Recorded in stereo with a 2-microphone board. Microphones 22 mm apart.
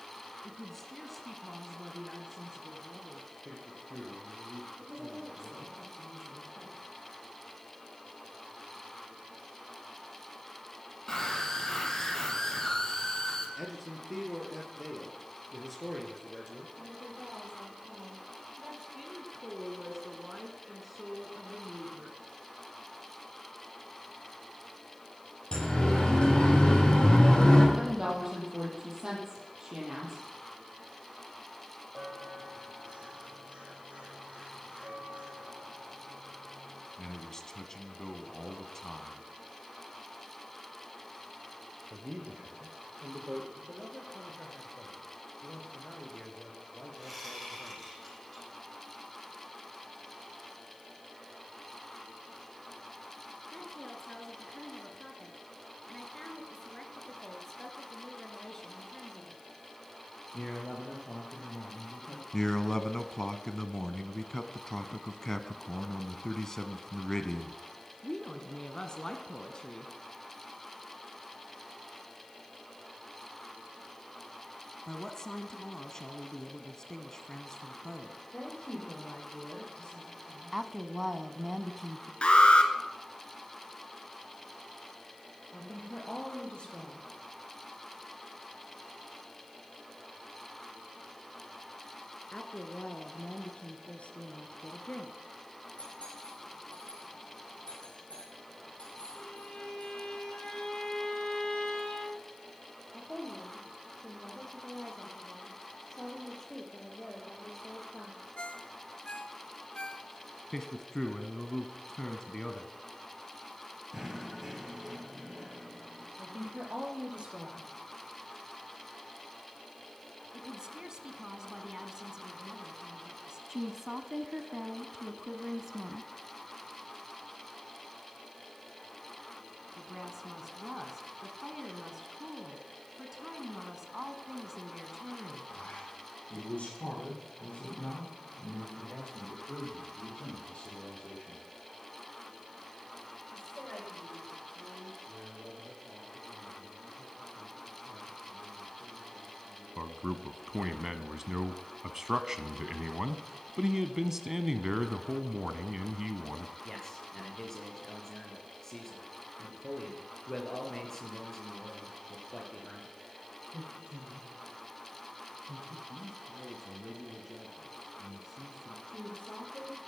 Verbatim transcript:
It could scarce be caused by the absence of a wall. Edgerton Theodore F. Dale, the historian of the regiment. King Cole was the life and soul of the movement. Seven dollars and forty-two cents, she announced. And it was touch and go all the time. The movement. And the boat, the other contract had played. You want to navigate the light outside the house. Fairfield tells of the coming of a prophet, and I found that the select of the gold spoke of the new revelation in terms of it. Near eleven o'clock in the morning, we cut Near eleven o'clock in the morning, we cut the Tropic of Capricorn on the thirty-seventh meridian. We don't any of us like poetry. By what sign tomorrow shall we be able to distinguish friends from foes? Thank you for my dear. After a while, man became... I think we're all in despair. After a while, man became thirsty enough to get a drink. Face withdrew and the loop turned to the other. I think we're all in despair. It could scarce be caused by the absence of a brother. She softened her frown to a quivering smile. The grass must rust, the fire must cool, for time must all things in their turn. It was hard, was it not? And we forgot to return to return to civilization. Our group of twenty men was no obstruction to anyone, but he had been standing there the whole morning and he wanted. Yes, and at his age, Alexander, Caesar, and Napoleon, who have all made some noise in the world, were quite behind.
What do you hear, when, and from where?
0.4 s a woman speaking: 20° left (ahead or behind), 1.3 m; by 3.3 s 45° right (ahead or behind), 2.5 m
3.4 s a man speaking: 20° left (ahead or behind), 4 m
4.8 s a woman speaking: 25° right (ahead or behind), 6.5 m
11.1 s a scream: 25° left (ahead or behind), 5 m
13.6 s a man speaking: centre (ahead or behind), 4 m
16.8 s a woman speaking: 45° right (ahead or behind), 5.5 m
18.9 s a woman speaking: 10° right (ahead or behind), 1.7 m
25.5 s a siren: 50° left (ahead or behind), 8.5 m; by 27.6 s 45° left (ahead or behind), 10.5 m
27.7 s a woman speaking: 25° right (ahead or behind), 4.5 m
31.9 s a bell: 75° right (ahead or behind), 5.5 m
37.0 s a man speaking: 20° left (ahead or behind), 1.6 m
41.9 s a man speaking: 70° right (ahead or behind), 3.5 m
43.6 s a man speaking: 65° left (ahead or behind), 3.5 m
47.0 s a whoosh: centre (ahead or behind), 10 m
53.5 s a woman speaking: 20° left (ahead or behind), 3.5 m
60.3 s a man speaking: 65° left (ahead or behind), 4 m
62.3 s a man speaking: 20° left (ahead or behind), 1.2 m
68.0 s a woman speaking: 35° left (ahead or behind), 1.3 m
74.9 s a woman speaking: 25° left (ahead or behind), 1.1 m
78.3 s a woman speaking: 50° left (ahead or behind), 7 m
80.5 s a woman speaking: 10° right (ahead or behind), 1.1 m
82.2 s an alarm: 55° left (ahead or behind), 2 m
85.5 s a woman speaking: 45° left (ahead or behind), 4 m
92.3 s a woman speaking: 60° left (ahead or behind), 2 m
95.8 s cutlery clinking: 85° left, 8.5 m
99.2 s a violin: 50° left (ahead or behind), 4.5 m
102.9 s a woman speaking: 15° left (ahead or behind), 4 m
108.4 s a ringtone: 65° left (ahead or behind), 1.1 m
110.5 s a man speaking: 20° left (ahead or behind), 1.2 m
113.9 s knocking: 20° right (ahead or behind), 3 m
116.2 s a woman speaking: 55° right (ahead or behind), 5 m
120.3 s a woman speaking: 35° right (ahead or behind), 1.5 m
123.5 s a woman speaking: 20° right (ahead or behind), 1.1 m
129.8 s a woman speaking: 15° right (ahead or behind), 1.9 m
135.5 s a man speaking: 80° left, 7 m
138.8 s a man speaking: 60° left (ahead or behind), 6 m
143.3 s a woman speaking: 70° left (ahead or behind), 10 m
145.1 s a man speaking: 30° right (ahead or behind), 7.5 m
149.8 s a man speaking: 25° right (ahead or behind), 1.0 m
156.7 s a man speaking: 20° left (ahead or behind), 4 m
163.5 s a man speaking: 60° right (ahead or behind), 6.5 m
165.9 s a man speaking: 15° right (ahead or behind), 2 m
168.9 s a woman speaking: 65° left (ahead or behind), 7 m